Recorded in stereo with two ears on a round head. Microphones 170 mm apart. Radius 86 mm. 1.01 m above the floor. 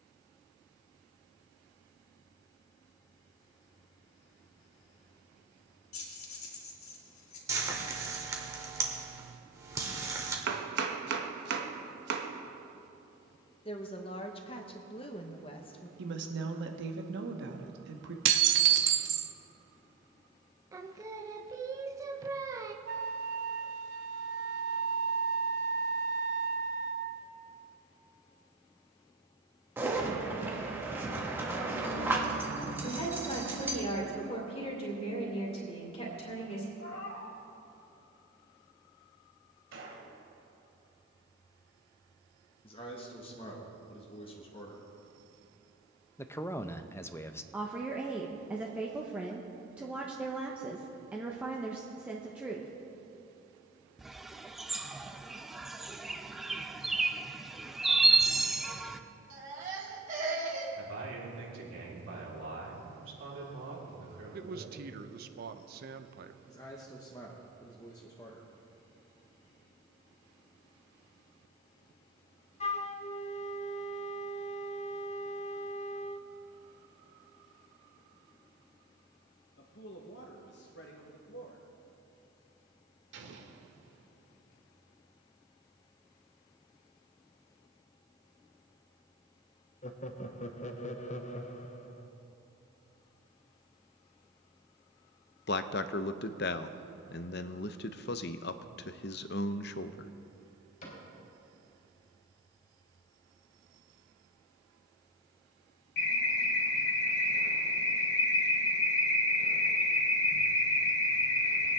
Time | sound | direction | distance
5.9 | keys jangling | 80° left | 1.8 m
7.5 | frying | 20° right (ahead or behind) | 1.6 m
10.5 | chopping | 65° right (ahead or behind) | 1.3 m
13.7 | a woman speaking | 30° left (ahead or behind) | 1.1 m
16.0 | a woman speaking | 65° right (ahead or behind) | 1.2 m
18.2 | dishes clattering | 65° right (ahead or behind) | 0.8 m
20.7 | singing | 15° right (ahead or behind) | 0.7 m
22.9 | a flute | 65° right (ahead or behind) | 0.9 m
29.8 | a zipper | 10° right (ahead or behind) | 1.5 m
32.8 | a woman speaking | 30° left (ahead or behind) | 3 m
36.8 | a cat meowing | 60° left (ahead or behind) | 1.4 m
39.7 | a gunshot | 70° right (ahead or behind) | 2.5 m
42.6 | a man speaking | 30° left (ahead or behind) | 1.5 m
46.2 | a man speaking | 15° left (ahead or behind) | 0.6 m
47.5 | a woman speaking | 10° right (ahead or behind) | 0.9 m
54.0 | a bird | centre (ahead or behind) | 0.6 m
59.3 | a baby crying | 40° right (ahead or behind) | 2 m
60.8 | a man speaking | 80° right | 3.5 m
64.3 | a man speaking | 50° right (ahead or behind) | 0.7 m
66.5 | a man speaking | 20° left (ahead or behind) | 0.9 m
72.6 | a flute | 35° left (ahead or behind) | 0.6 m
79.6 | a man speaking | 65° left (ahead or behind) | 1.1 m
83.1 | an explosion | 65° right (ahead or behind) | 1.5 m
89.8 | laughter | 35° left (ahead or behind) | 0.7 m
95.5 | a man speaking | 55° left (ahead or behind) | 0.6 m
100.8 | a cupboard door | 45° left (ahead or behind) | 3.5 m
106.0 | an alarm | 55° left (ahead or behind) | 3 m